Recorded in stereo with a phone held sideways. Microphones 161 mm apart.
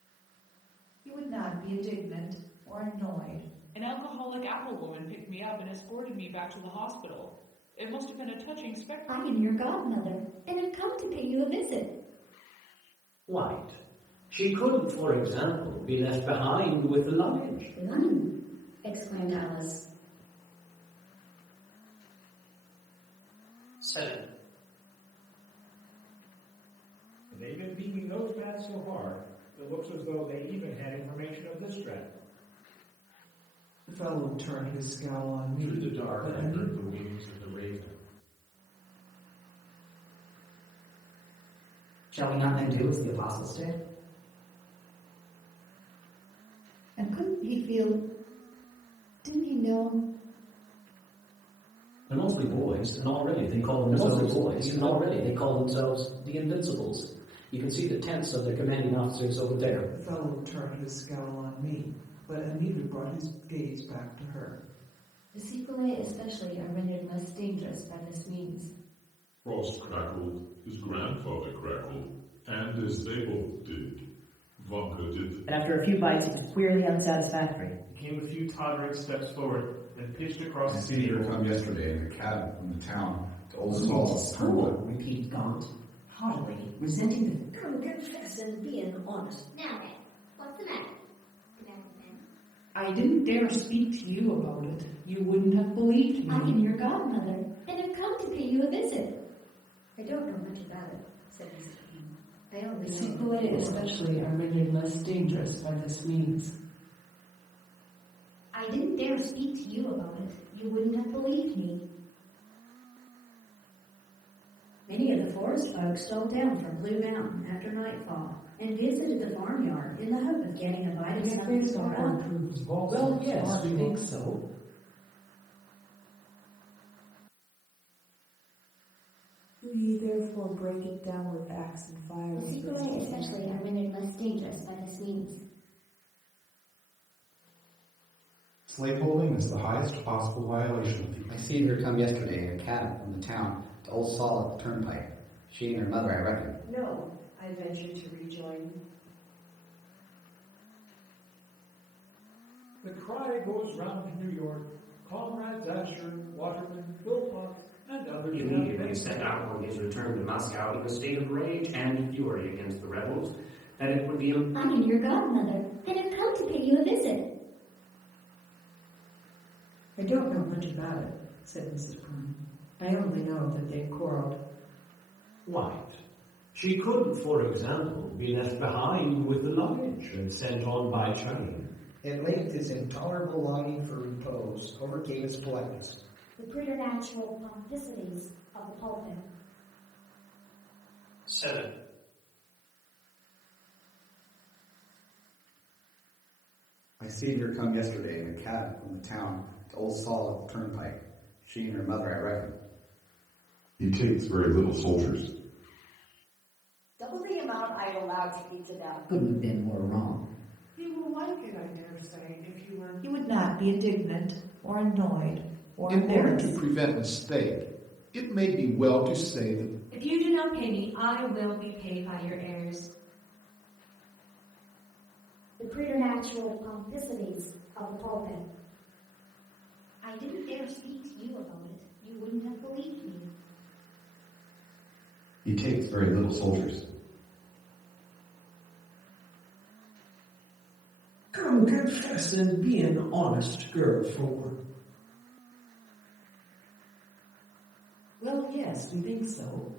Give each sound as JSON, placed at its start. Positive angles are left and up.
{"t": 1.1, "sound": "a woman speaking", "side_deg": 5, "distance_m": 1.2}
{"t": 3.8, "sound": "a woman speaking", "side_deg": 45, "distance_m": 0.5}
{"t": 9.1, "sound": "a woman speaking", "side_deg": -50, "distance_m": 0.6}
{"t": 13.3, "sound": "a man speaking", "side_deg": -5, "distance_m": 1.3}
{"t": 17.8, "sound": "a woman speaking", "side_deg": 60, "distance_m": 1.7}
{"t": 23.8, "sound": "a man speaking", "side_deg": 20, "distance_m": 0.8}
{"t": 27.3, "sound": "a man speaking", "side_deg": 70, "distance_m": 1.9}
{"t": 33.9, "sound": "a woman speaking", "side_deg": -30, "distance_m": 0.7}
{"t": 35.6, "sound": "a man speaking", "side_deg": 35, "distance_m": 0.7}
{"t": 42.1, "sound": "a man speaking", "side_deg": 35, "distance_m": 1.4}
{"t": 47.0, "sound": "a woman speaking", "side_deg": -50, "distance_m": 0.7}
{"t": 52.1, "sound": "a man speaking", "side_deg": 40, "distance_m": 2.0}
{"t": 53.9, "sound": "a man speaking", "side_deg": 25, "distance_m": 1.2}
{"t": 59.9, "sound": "a woman speaking", "side_deg": -20, "distance_m": 0.8}
{"t": 65.3, "sound": "a woman speaking", "side_deg": 60, "distance_m": 1.4}
{"t": 69.5, "sound": "a man speaking", "side_deg": 40, "distance_m": 0.9}
{"t": 75.5, "sound": "a man speaking", "side_deg": 15, "distance_m": 0.6}
{"t": 77.9, "sound": "a man speaking", "side_deg": 30, "distance_m": 1.0}
{"t": 80.7, "sound": "a man speaking", "side_deg": 15, "distance_m": 1.3}
{"t": 83.7, "sound": "a woman speaking", "side_deg": 75, "distance_m": 1.2}
{"t": 87.5, "sound": "a woman speaking", "side_deg": 35, "distance_m": 1.2}
{"t": 89.5, "sound": "a woman speaking", "side_deg": 70, "distance_m": 1.6}
{"t": 92.8, "sound": "a woman speaking", "side_deg": 50, "distance_m": 0.9}
{"t": 96.3, "sound": "a woman speaking", "side_deg": 45, "distance_m": 2.0}
{"t": 100.0, "sound": "a woman speaking", "side_deg": 65, "distance_m": 0.8}
{"t": 102.8, "sound": "a woman speaking", "side_deg": 35, "distance_m": 0.8}
{"t": 108.5, "sound": "a woman speaking", "side_deg": 35, "distance_m": 1.9}
{"t": 114.9, "sound": "a woman speaking", "side_deg": 65, "distance_m": 1.6}
{"t": 121.1, "sound": "a woman speaking", "side_deg": 30, "distance_m": 1.7}
{"t": 122.9, "sound": "a woman speaking", "side_deg": -10, "distance_m": 0.7}
{"t": 129.6, "sound": "a woman speaking", "side_deg": 10, "distance_m": 0.5}
{"t": 132.4, "sound": "a woman speaking", "side_deg": 30, "distance_m": 0.6}
{"t": 138.7, "sound": "a man speaking", "side_deg": -30, "distance_m": 0.7}
{"t": 141.3, "sound": "a man speaking", "side_deg": -30, "distance_m": 0.7}
{"t": 146.7, "sound": "a woman speaking", "side_deg": 15, "distance_m": 1.5}
{"t": 152.8, "sound": "a man speaking", "side_deg": 15, "distance_m": 0.9}
{"t": 158.3, "sound": "a man speaking", "side_deg": 0, "distance_m": 1.3}
{"t": 164.5, "sound": "a woman speaking", "side_deg": 45, "distance_m": 1.7}
{"t": 170.0, "sound": "a woman speaking", "side_deg": 40, "distance_m": 0.6}
{"t": 175.5, "sound": "a man speaking", "side_deg": 40, "distance_m": 1.8}
{"t": 182.0, "sound": "a man speaking", "side_deg": 50, "distance_m": 0.9}
{"t": 186.4, "sound": "a woman speaking", "side_deg": 40, "distance_m": 0.8}
{"t": 191.3, "sound": "a man speaking", "side_deg": 60, "distance_m": 1.9}
{"t": 197.0, "sound": "a man speaking", "side_deg": 20, "distance_m": 0.6}
{"t": 203.8, "sound": "a man speaking", "side_deg": 50, "distance_m": 1.9}
{"t": 207.0, "sound": "a woman speaking", "side_deg": -15, "distance_m": 1.2}
{"t": 209.1, "sound": "a man speaking", "side_deg": 65, "distance_m": 0.8}
{"t": 210.8, "sound": "a woman speaking", "side_deg": 15, "distance_m": 1.4}
{"t": 213.0, "sound": "a woman speaking", "side_deg": -45, "distance_m": 0.5}
{"t": 215.9, "sound": "a man speaking", "side_deg": 5, "distance_m": 0.5}
{"t": 219.9, "sound": "a woman speaking", "side_deg": 45, "distance_m": 2.0}
{"t": 225.6, "sound": "a woman speaking", "side_deg": 10, "distance_m": 1.4}
{"t": 230.0, "sound": "a woman speaking", "side_deg": 50, "distance_m": 1.4}
{"t": 235.4, "sound": "a man speaking", "side_deg": 60, "distance_m": 1.9}
{"t": 241.3, "sound": "a woman speaking", "side_deg": 30, "distance_m": 2.0}
{"t": 248.2, "sound": "a woman speaking", "side_deg": 50, "distance_m": 0.9}